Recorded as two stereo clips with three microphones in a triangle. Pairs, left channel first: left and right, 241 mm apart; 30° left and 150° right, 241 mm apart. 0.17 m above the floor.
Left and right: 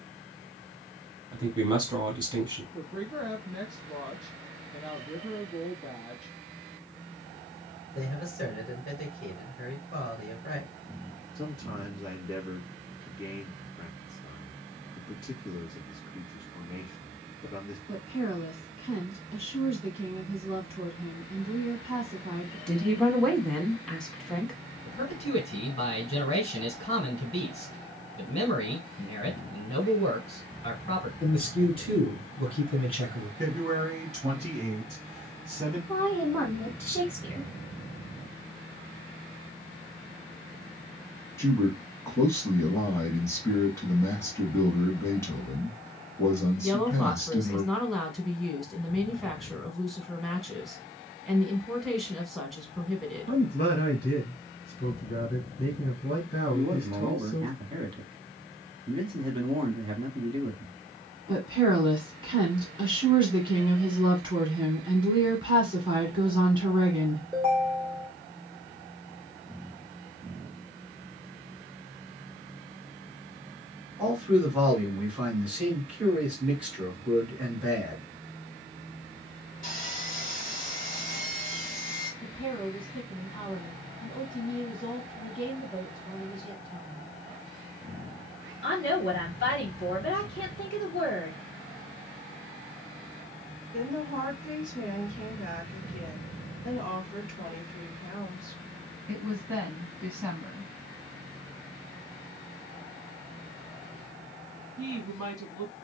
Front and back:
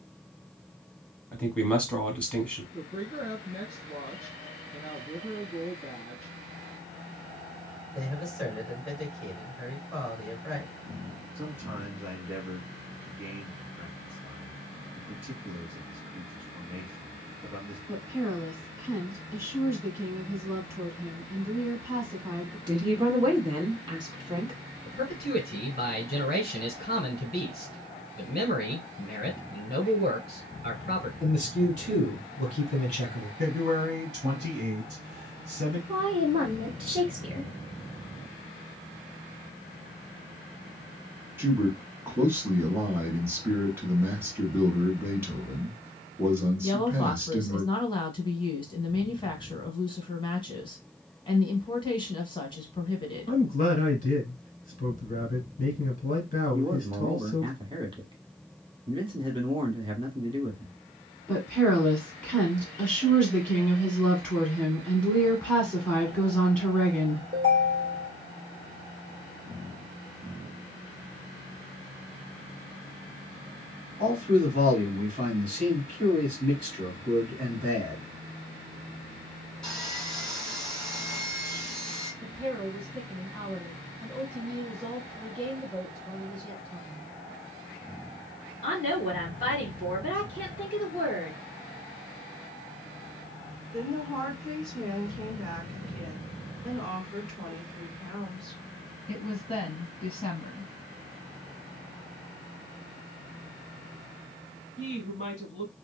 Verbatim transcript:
I think we must draw a distinction. The breaker have next watch and now give her a gold badge. They have asserted and vindicated her equality of right. Sometimes I endeavored to gain and reconcile the particulars of this creature's formation, but on this... But Perillus, Kent, assures the king of his love toward him, and Lear pacified... Did he run away then? Asked Frank. Perpetuity by generation is common to beasts, but memory, merit, and noble works are proper. And the skew, too, will keep them in check. February twenty-eighth, seven... Why a monument to Shakespeare? Schubert, closely allied in spirit to the master builder Beethoven, was unsurpassed. Yellow phosphorus is not allowed to be used in the manufacture of lucifer matches, and the importation of such is prohibited. I'm glad I did, spoke the rabbit, making a polite bow. He was, moreover, so... half a heretic. Vincent had been warned to have nothing to do with him. But Perillus, Kent, assures the king of his love toward him, and Lear, pacified, goes on to Regan. All through the volume we find the same curious mixture of good and bad. The peril was thickening hourly, and Ultimille resolved to regain the boats while there was yet time. I know what I'm fighting for, but I can't think of the word. Then the hard-faced man came back again and offered twenty-three pounds. It was then December. He who might have looked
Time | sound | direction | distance
1.3 | a man speaking | 50° right | 1.2 m
2.7 | a woman speaking | 15° left | 1.4 m
8.0 | a man speaking | 115° left | 2 m
11.3 | a man speaking | 135° left | 1.5 m
17.9 | a woman speaking | 90° right | 1.4 m
22.7 | a woman speaking | 175° left | 1.1 m
24.9 | a man speaking | 40° left | 1.8 m
31.2 | a man speaking | 45° left | 1.6 m
33.4 | a man speaking | 125° right | 1.5 m
35.9 | a woman speaking | 160° left | 1.8 m
41.4 | a man speaking | 145° left | 1.2 m
46.6 | a woman speaking | straight ahead | 1.1 m
53.3 | a man speaking | 65° left | 1.6 m
56.5 | a man speaking | 120° right | 1.0 m
61.3 | a woman speaking | 50° right | 1.6 m
67.3 | a ringtone | straight behind | 1.5 m
74.0 | a man speaking | 170° right | 1.9 m
79.6 | sawing | 115° left | 2 m
82.2 | a woman speaking | 100° left | 1.4 m
88.6 | a woman speaking | 90° left | 1.5 m
93.7 | a woman speaking | 115° left | 2 m
99.1 | a woman speaking | 15° right | 1.1 m
104.8 | a woman speaking | 30° left | 1.5 m